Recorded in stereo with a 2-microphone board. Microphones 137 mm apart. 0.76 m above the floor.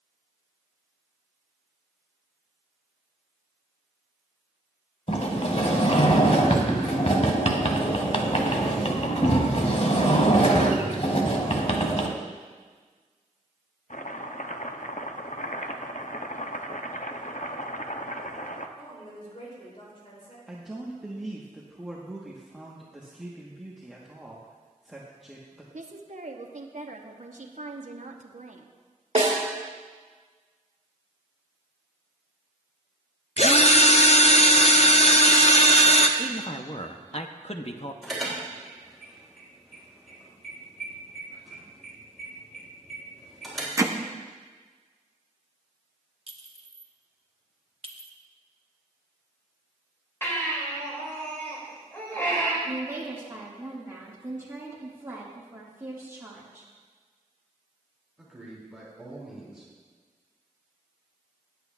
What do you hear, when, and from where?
5.1 s a sliding door: 50° left (ahead or behind), 1.0 m
13.9 s chopping: 70° left (ahead or behind), 0.6 m
18.8 s a woman speaking: 45° left (ahead or behind), 2.5 m
20.5 s a man speaking: 5° right (ahead or behind), 1.0 m
25.7 s a woman speaking: 60° right (ahead or behind), 0.8 m
29.1 s a snare drum: 55° right (ahead or behind), 2 m
33.4 s a drill: 50° left (ahead or behind), 0.6 m
36.2 s a man speaking: 50° left (ahead or behind), 0.6 m
38.0 s an alarm: centre (ahead or behind), 3.5 m
43.8 s hammering: 25° right (ahead or behind), 0.6 m
46.3 s a clink: 45° right (ahead or behind), 0.8 m
50.2 s a baby crying: 15° left (ahead or behind), 2.5 m
52.7 s a woman speaking: 20° right (ahead or behind), 1.7 m
58.2 s a man speaking: 5° right (ahead or behind), 2.5 m